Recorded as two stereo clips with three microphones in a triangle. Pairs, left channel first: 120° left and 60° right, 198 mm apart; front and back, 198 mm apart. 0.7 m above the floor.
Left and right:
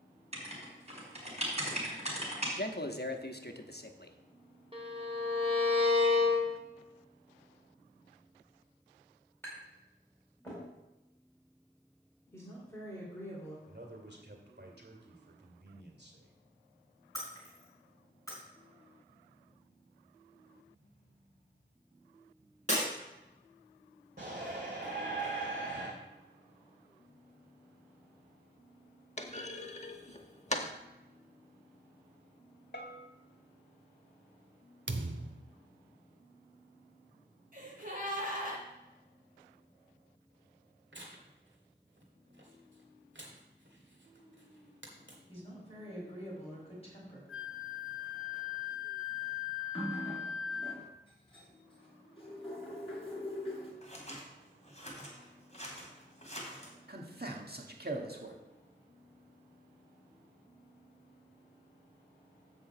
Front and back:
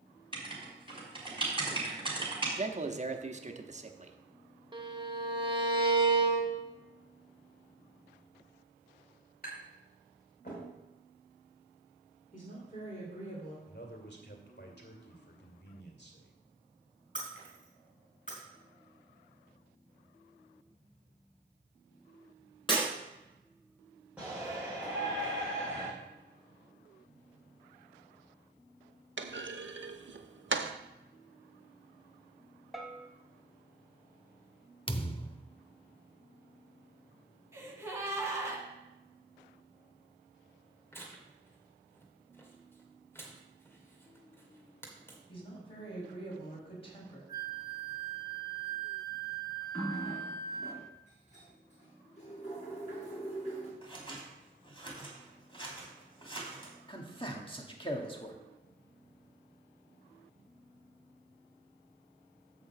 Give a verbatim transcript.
Gentle as Zarathustra to the sickly. He's not very agreeable. Another was kept by Turkey for convenience sake. He's not very agreeable or good-tempered. Confound such careless work.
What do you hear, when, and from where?
0.3 s writing: 115° right, 4 m
2.6 s a man speaking: 135° left, 0.9 m
4.7 s a violin: 115° right, 1.4 m
9.4 s tapping: 40° left, 4.5 m
12.3 s a woman speaking: 45° left, 2 m
13.7 s a man speaking: 30° right, 2 m
17.1 s breaking glass: 45° left, 4 m
22.7 s breaking glass: 65° left, 5.5 m
24.2 s a shout: 95° right, 2.5 m
29.2 s a clunk: 170° left, 0.7 m
32.7 s a bell: 90° left, 1.4 m
34.9 s a thud: 65° right, 0.7 m
37.5 s a gasp: 105° right, 2.5 m
40.9 s tearing paper: 80° right, 1.9 m
45.3 s a woman speaking: 60° left, 5 m
47.3 s a flute: 110° left, 0.8 m
49.7 s a running tap: 55° left, 5.5 m
53.8 s scissors: 65° left, 2.5 m
56.9 s a man speaking: 60° right, 1.6 m